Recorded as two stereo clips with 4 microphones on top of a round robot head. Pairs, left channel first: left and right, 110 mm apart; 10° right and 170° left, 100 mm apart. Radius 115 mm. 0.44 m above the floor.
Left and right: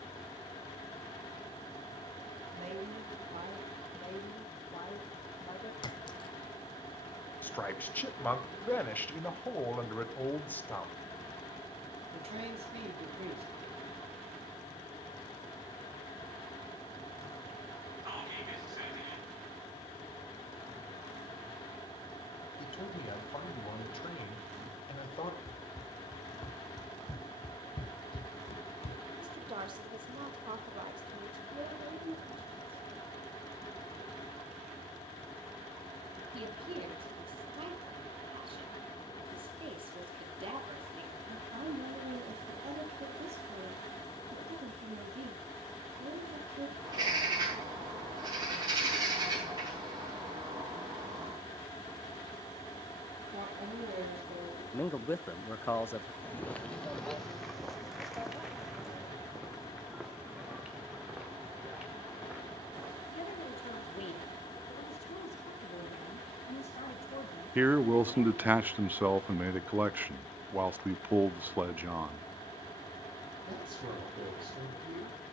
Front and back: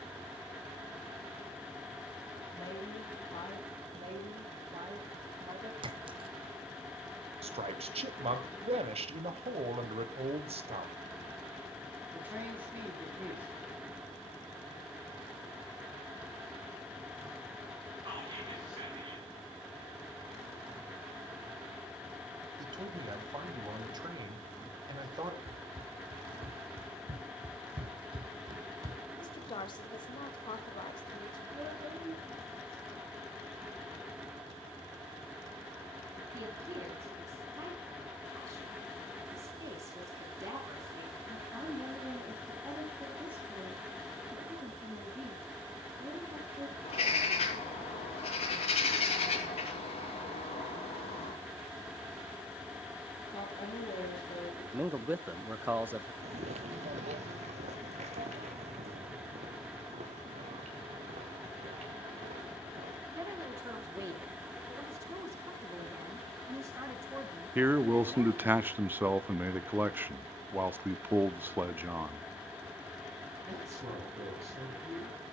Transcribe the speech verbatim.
Striped Chipmunk vanished in a hole under an old stump. The train's speed decreased. He told me I'd find you on the train, and I thought... Mister Darcy has not authorized me to pay any... He appeared to be stifling passion. His face was cadaverously... I'm wondering if the editor of this board could even come and read. Where did that come from? Mingled with them were calls of... Here, Wilson detached himself and made a collection, whilst we pulled the sledge on. That's what it is, thank you.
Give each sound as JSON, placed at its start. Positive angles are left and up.
{"t": 2.5, "sound": "a woman speaking", "azimuth_deg": -75, "distance_m": 4.0}
{"t": 3.9, "sound": "a woman speaking", "azimuth_deg": 135, "distance_m": 3.5}
{"t": 5.8, "sound": "a clink", "azimuth_deg": 135, "distance_m": 1.8}
{"t": 7.4, "sound": "a man speaking", "azimuth_deg": 165, "distance_m": 2.5}
{"t": 12.1, "sound": "a man speaking", "azimuth_deg": -115, "distance_m": 5.0}
{"t": 18.0, "sound": "whispering", "azimuth_deg": -145, "distance_m": 9.0}
{"t": 22.6, "sound": "a man speaking", "azimuth_deg": 125, "distance_m": 4.0}
{"t": 25.4, "sound": "running footsteps", "azimuth_deg": 150, "distance_m": 2.5}
{"t": 29.2, "sound": "a woman speaking", "azimuth_deg": -50, "distance_m": 3.0}
{"t": 31.5, "sound": "a woman speaking", "azimuth_deg": -125, "distance_m": 6.0}
{"t": 36.3, "sound": "a woman speaking", "azimuth_deg": -130, "distance_m": 6.0}
{"t": 41.3, "sound": "a woman speaking", "azimuth_deg": -115, "distance_m": 6.0}
{"t": 46.8, "sound": "a bird", "azimuth_deg": -35, "distance_m": 7.5}
{"t": 53.3, "sound": "a woman speaking", "azimuth_deg": -55, "distance_m": 7.5}
{"t": 54.7, "sound": "a man speaking", "azimuth_deg": 130, "distance_m": 0.7}
{"t": 56.2, "sound": "footsteps", "azimuth_deg": 160, "distance_m": 0.8}
{"t": 63.1, "sound": "a woman speaking", "azimuth_deg": 105, "distance_m": 5.0}
{"t": 67.5, "sound": "a man speaking", "azimuth_deg": -145, "distance_m": 0.8}
{"t": 73.4, "sound": "a man speaking", "azimuth_deg": -135, "distance_m": 7.5}